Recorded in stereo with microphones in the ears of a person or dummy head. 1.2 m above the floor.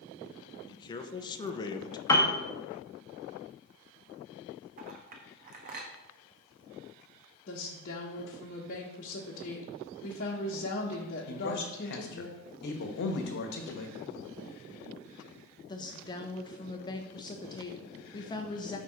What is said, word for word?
Careful survey of it. Thus downward from the bank precipitate, we found resounding that he dark past her, able only to articulate. Thus downward from the bank precipitate, we found resounding.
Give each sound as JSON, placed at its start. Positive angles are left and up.
{"t": 0.7, "sound": "a man speaking", "side_deg": 25, "distance_m": 0.9}
{"t": 2.1, "sound": "a piano", "side_deg": 15, "distance_m": 1.1}
{"t": 4.8, "sound": "a clink", "side_deg": -50, "distance_m": 1.1}
{"t": 7.5, "sound": "a woman speaking", "side_deg": 50, "distance_m": 1.3}
{"t": 11.3, "sound": "a man speaking", "side_deg": 55, "distance_m": 1.2}
{"t": 15.7, "sound": "a woman speaking", "side_deg": 10, "distance_m": 0.8}